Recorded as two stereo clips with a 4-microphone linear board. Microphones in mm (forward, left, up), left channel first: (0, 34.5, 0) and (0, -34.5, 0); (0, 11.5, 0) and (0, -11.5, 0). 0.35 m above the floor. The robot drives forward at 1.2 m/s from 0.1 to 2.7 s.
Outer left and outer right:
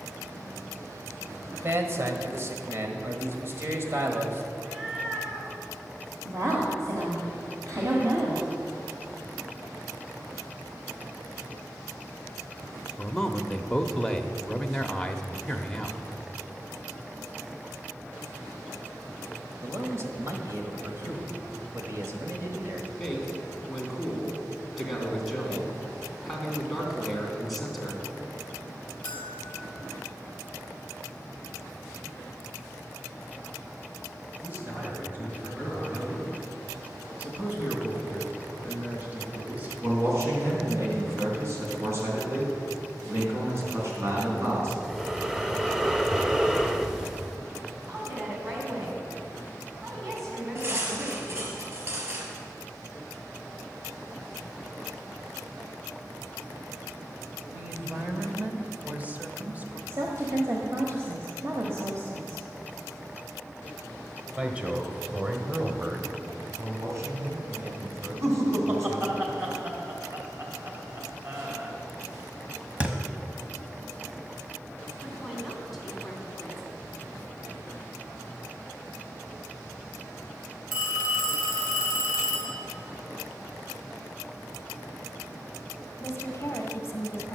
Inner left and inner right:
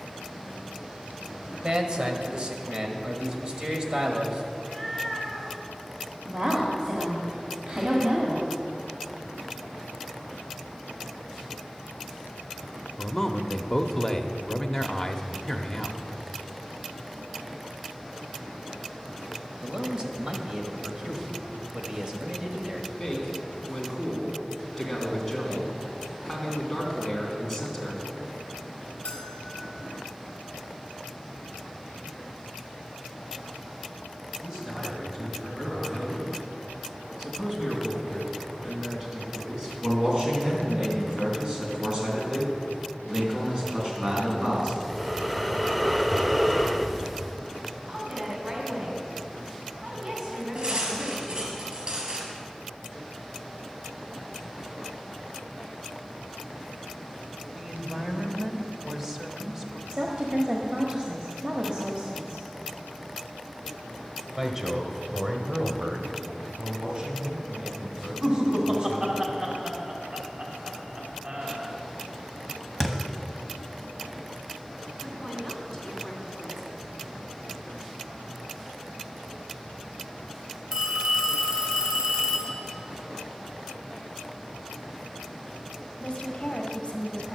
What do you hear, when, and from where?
1.5 s a man speaking: 35° right (ahead or behind), 1.5 m; by 4.4 s 40° right (ahead or behind), 1.4 m
4.5 s a cat meowing: 10° right (ahead or behind), 2.5 m
6.2 s a woman speaking: 55° right (ahead or behind), 1.8 m
13.0 s a man speaking: 10° left (ahead or behind), 0.8 m
19.6 s a man speaking: 45° right (ahead or behind), 1.6 m
23.0 s a man speaking: centre (ahead or behind), 3 m
29.1 s a bell: 30° left (ahead or behind), 3 m
34.4 s a man speaking: 30° right (ahead or behind), 2.5 m
37.2 s a man speaking: 25° right (ahead or behind), 3.5 m
39.8 s a man speaking: 40° right (ahead or behind), 4 m
44.8 s breathing: 10° right (ahead or behind), 0.7 m
47.9 s a woman speaking: 50° right (ahead or behind), 2.5 m
50.5 s cutlery clinking: 45° right (ahead or behind), 4.5 m
57.5 s a woman speaking: 25° right (ahead or behind), 1.3 m
59.9 s a woman speaking: 50° right (ahead or behind), 1.3 m
64.4 s a man speaking: 25° right (ahead or behind), 1.4 m
66.6 s a man speaking: 50° right (ahead or behind), 2.5 m
68.2 s laughter: 45° right (ahead or behind), 2.5 m
72.8 s a thud: 20° right (ahead or behind), 1.1 m
75.0 s a woman speaking: centre (ahead or behind), 3 m
80.7 s a phone ringing: 55° right (ahead or behind), 3.5 m
86.0 s a woman speaking: 40° left (ahead or behind), 1.7 m